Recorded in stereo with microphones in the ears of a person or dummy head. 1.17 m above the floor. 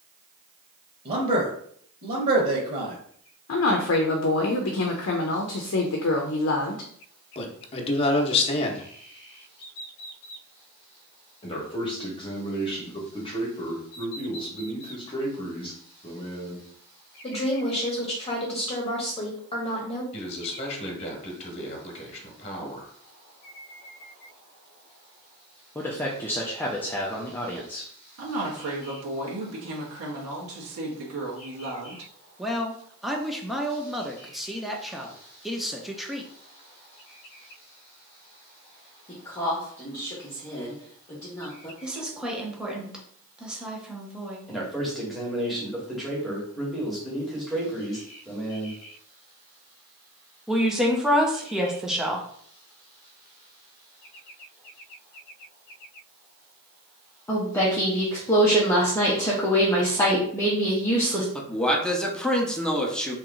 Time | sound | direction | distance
1.1 | a man speaking | 40° right (ahead or behind) | 1.0 m
3.5 | a woman speaking | 70° left (ahead or behind) | 0.6 m
7.3 | a man speaking | 35° left (ahead or behind) | 0.7 m
11.4 | a man speaking | 25° left (ahead or behind) | 1.3 m
17.2 | a woman speaking | 30° left (ahead or behind) | 1.3 m
20.1 | a man speaking | 35° left (ahead or behind) | 1.1 m
25.8 | a man speaking | 10° left (ahead or behind) | 0.5 m
28.2 | a woman speaking | 85° right | 1.2 m
32.4 | a man speaking | centre (ahead or behind) | 0.5 m
39.1 | a woman speaking | 20° left (ahead or behind) | 1.2 m
41.8 | a woman speaking | 5° right (ahead or behind) | 0.9 m
44.5 | a man speaking | centre (ahead or behind) | 1.5 m
50.5 | a woman speaking | 5° right (ahead or behind) | 0.6 m
57.3 | a woman speaking | 10° left (ahead or behind) | 0.7 m
61.4 | a man speaking | 5° left (ahead or behind) | 0.6 m